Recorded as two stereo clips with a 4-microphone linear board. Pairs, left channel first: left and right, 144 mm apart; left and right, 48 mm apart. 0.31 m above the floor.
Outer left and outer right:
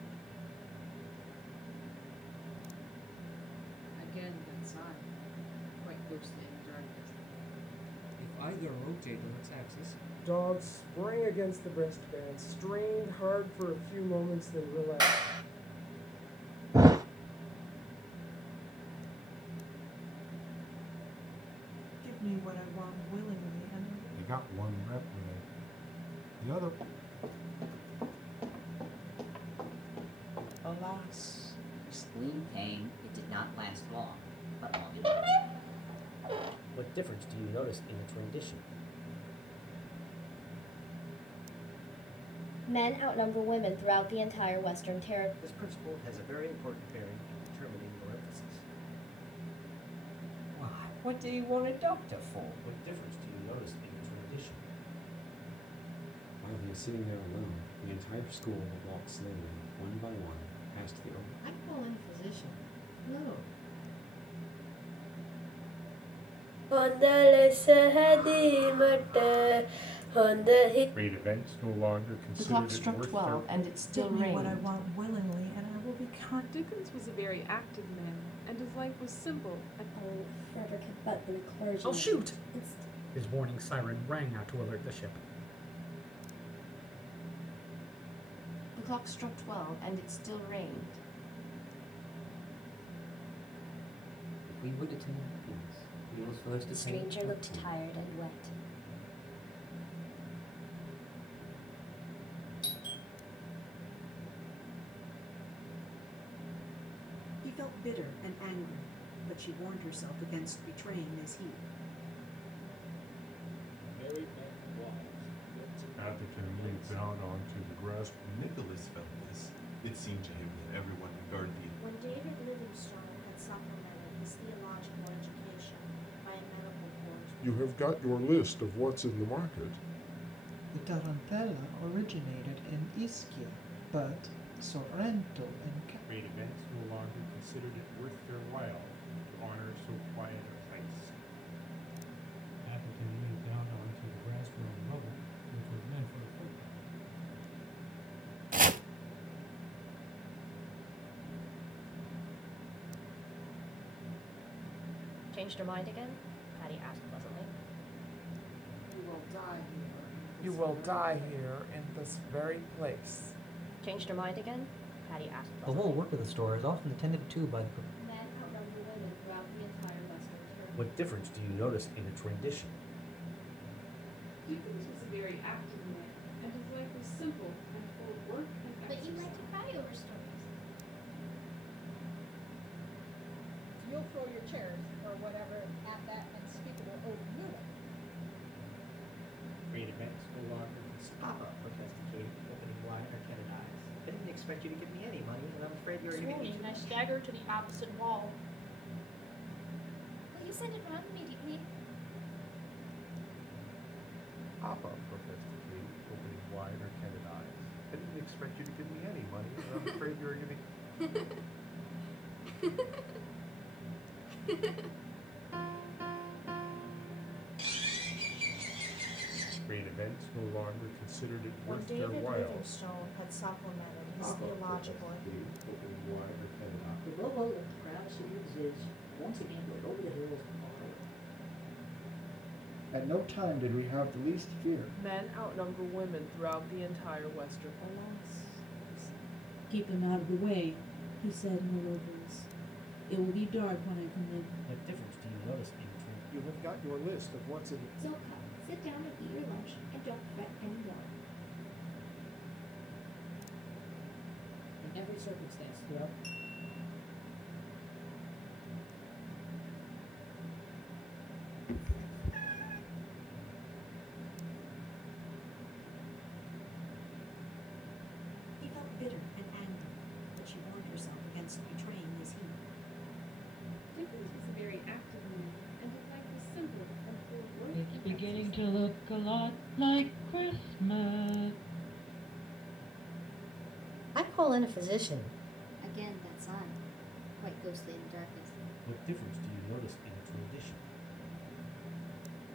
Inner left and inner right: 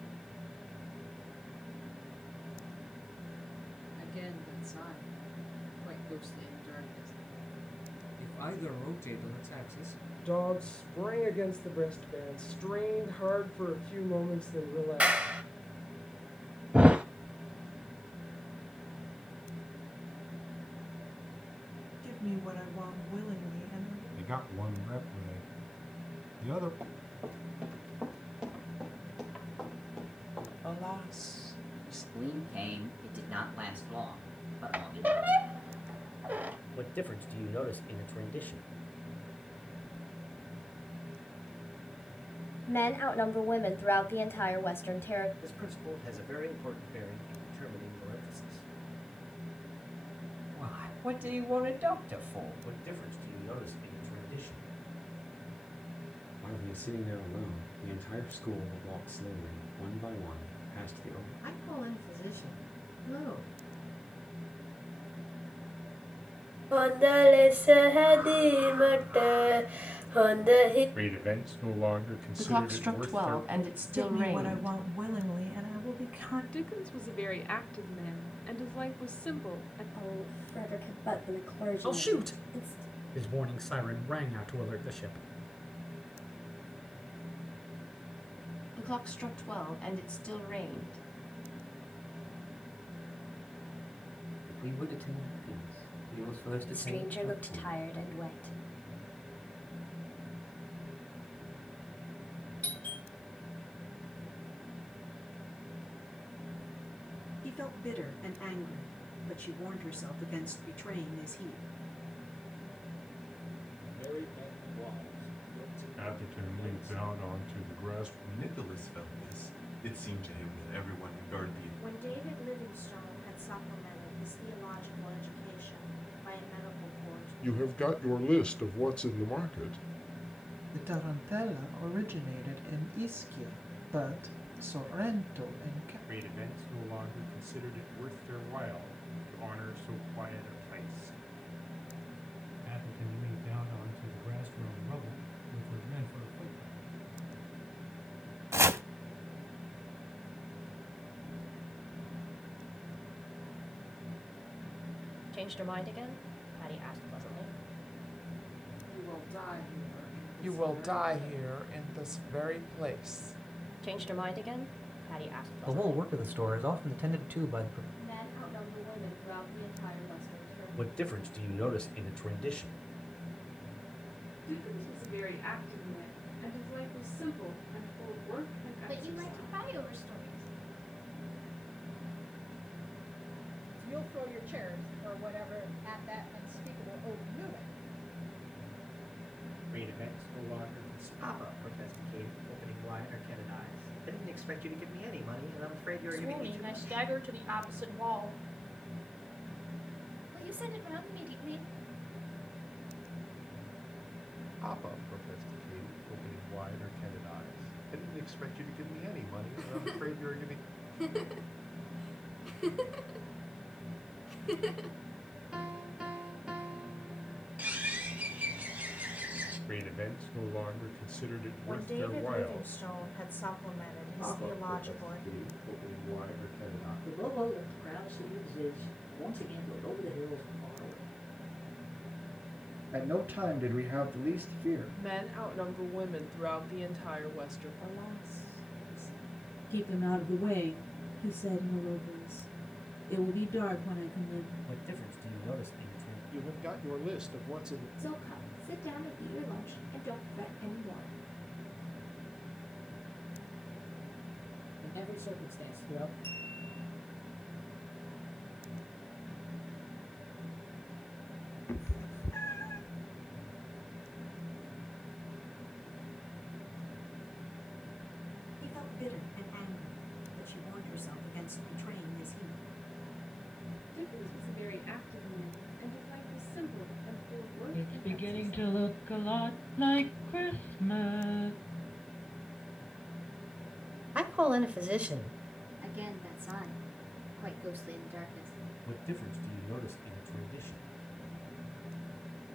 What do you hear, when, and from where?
4.0 s a woman speaking: 10° left (ahead or behind), 3.5 m
8.2 s a man speaking: 65° left (ahead or behind), 2 m
10.2 s a woman speaking: 20° left (ahead or behind), 1.1 m
15.0 s a clap: 30° right (ahead or behind), 1.4 m
16.7 s a thud: 25° right (ahead or behind), 0.7 m
22.0 s a woman speaking: 10° left (ahead or behind), 4.5 m
24.2 s a man speaking: 25° right (ahead or behind), 1.3 m
26.8 s running footsteps: 40° right (ahead or behind), 3 m; by 30.5 s 15° left (ahead or behind), 4.5 m
30.6 s a woman speaking: 5° left (ahead or behind), 2 m
32.1 s a man speaking: 35° right (ahead or behind), 3 m
34.7 s a squeak: 35° right (ahead or behind), 0.7 m
36.8 s a man speaking: 35° left (ahead or behind), 1.0 m
42.7 s a woman speaking: 50° left (ahead or behind), 1.5 m
45.4 s a man speaking: 5° right (ahead or behind), 2.5 m
50.5 s a man speaking: 45° right (ahead or behind), 2 m
52.6 s a man speaking: 35° left (ahead or behind), 7.5 m
56.4 s a man speaking: 35° left (ahead or behind), 4 m
61.4 s a woman speaking: 60° left (ahead or behind), 5.5 m
66.7 s singing: 40° right (ahead or behind), 1.5 m
71.0 s a man speaking: 10° right (ahead or behind), 2.0 m
72.4 s a woman speaking: 45° right (ahead or behind), 1.9 m
73.9 s a woman speaking: 40° right (ahead or behind), 2.5 m
76.5 s a woman speaking: 20° left (ahead or behind), 1.0 m
79.9 s a woman speaking: 50° left (ahead or behind), 7.5 m
81.8 s a man speaking: 5° left (ahead or behind), 1.3 m
88.8 s a woman speaking: 20° left (ahead or behind), 2.5 m
94.5 s a man speaking: 35° left (ahead or behind), 3 m
96.7 s a woman speaking: 30° left (ahead or behind), 1.8 m
102.6 s a doorbell: 35° left (ahead or behind), 3 m
107.4 s a woman speaking: 25° left (ahead or behind), 4 m
114.0 s a man speaking: 65° left (ahead or behind), 7.5 m
116.0 s a man speaking: 20° right (ahead or behind), 2 m
118.2 s a man speaking: 30° left (ahead or behind), 5 m
121.8 s a woman speaking: 35° left (ahead or behind), 4 m
127.4 s a man speaking: 20° left (ahead or behind), 0.8 m
130.7 s a woman speaking: 55° right (ahead or behind), 1.7 m
136.1 s a man speaking: 60° right (ahead or behind), 2 m
142.7 s a man speaking: 45° right (ahead or behind), 2.5 m
148.5 s chopping: 70° right (ahead or behind), 0.6 m
155.3 s a woman speaking: 5° right (ahead or behind), 1.2 m
158.9 s a woman speaking: 25° left (ahead or behind), 3.5 m
160.4 s a woman speaking: 15° right (ahead or behind), 1.0 m
163.8 s a woman speaking: 5° right (ahead or behind), 1.0 m
165.7 s a man speaking: 45° right (ahead or behind), 1.5 m
168.0 s a woman speaking: 50° left (ahead or behind), 6.5 m
170.8 s a man speaking: 15° left (ahead or behind), 1.6 m
174.5 s a woman speaking: 35° left (ahead or behind), 6.5 m
178.8 s a woman speaking: 60° right (ahead or behind), 2 m
183.8 s a woman speaking: 35° right (ahead or behind), 1.1 m
189.7 s a man speaking: 50° right (ahead or behind), 1.8 m
191.2 s a man speaking: 40° right (ahead or behind), 4 m
196.1 s a woman speaking: 50° right (ahead or behind), 2 m
200.3 s a woman speaking: 35° right (ahead or behind), 1.9 m
204.6 s a man speaking: 15° right (ahead or behind), 1.6 m
209.6 s a giggle: 5° right (ahead or behind), 1.4 m
215.5 s a piano: 15° right (ahead or behind), 1.5 m
217.6 s a bird: 40° right (ahead or behind), 1.6 m
219.7 s a man speaking: 20° left (ahead or behind), 1.6 m
221.7 s a woman speaking: 35° left (ahead or behind), 1.7 m
224.2 s a man speaking: 65° left (ahead or behind), 5.5 m
227.1 s a man speaking: 30° left (ahead or behind), 3 m
232.9 s a man speaking: 40° right (ahead or behind), 2.0 m
234.9 s a woman speaking: 10° right (ahead or behind), 1.1 m
237.8 s a woman speaking: 65° left (ahead or behind), 6 m
239.7 s a woman speaking: 60° left (ahead or behind), 6 m
244.7 s a man speaking: 55° left (ahead or behind), 2.0 m
246.3 s a man speaking: 20° right (ahead or behind), 0.9 m
248.0 s a woman speaking: 60° left (ahead or behind), 7.5 m
254.8 s a man speaking: 65° left (ahead or behind), 6 m
256.2 s a clink: 60° left (ahead or behind), 6 m
261.7 s a cat meowing: 60° left (ahead or behind), 0.5 m
268.6 s a woman speaking: 50° left (ahead or behind), 3.5 m
273.9 s a woman speaking: 60° left (ahead or behind), 6 m
277.7 s singing: 35° left (ahead or behind), 1.1 m
284.1 s a woman speaking: 30° right (ahead or behind), 1.1 m
285.8 s a woman speaking: 50° right (ahead or behind), 3 m
288.9 s a man speaking: 55° left (ahead or behind), 1.7 m